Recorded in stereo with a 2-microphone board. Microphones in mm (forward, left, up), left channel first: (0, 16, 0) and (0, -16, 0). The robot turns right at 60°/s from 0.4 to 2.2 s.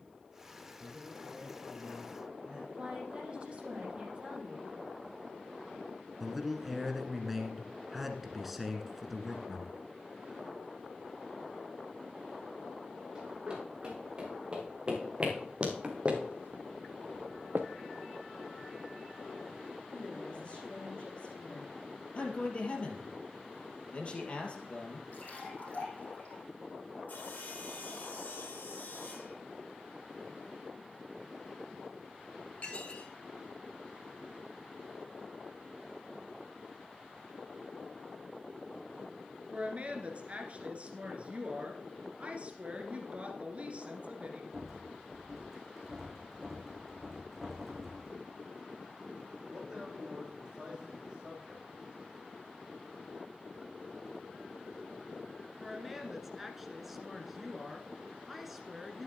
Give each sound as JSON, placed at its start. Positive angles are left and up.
{"t": 0.8, "sound": "a man speaking", "azimuth_deg": -115, "distance_m": 3.5}
{"t": 2.8, "sound": "a woman speaking", "side_deg": -25, "distance_m": 5.0}
{"t": 6.2, "sound": "a man speaking", "side_deg": -5, "distance_m": 1.2}
{"t": 13.2, "sound": "running footsteps", "side_deg": -20, "distance_m": 5.5}
{"t": 19.9, "sound": "a woman speaking", "side_deg": 35, "distance_m": 6.0}
{"t": 22.1, "sound": "a man speaking", "side_deg": 40, "distance_m": 2.5}
{"t": 25.1, "sound": "a splash", "side_deg": 45, "distance_m": 4.0}
{"t": 27.1, "sound": "sawing", "side_deg": 60, "distance_m": 2.5}
{"t": 32.6, "sound": "dishes clattering", "side_deg": 40, "distance_m": 1.3}
{"t": 39.5, "sound": "a woman speaking", "side_deg": -40, "distance_m": 1.9}
{"t": 44.5, "sound": "a rattle", "side_deg": -5, "distance_m": 4.0}
{"t": 49.5, "sound": "a man speaking", "side_deg": -20, "distance_m": 6.0}
{"t": 55.6, "sound": "a woman speaking", "side_deg": -5, "distance_m": 1.4}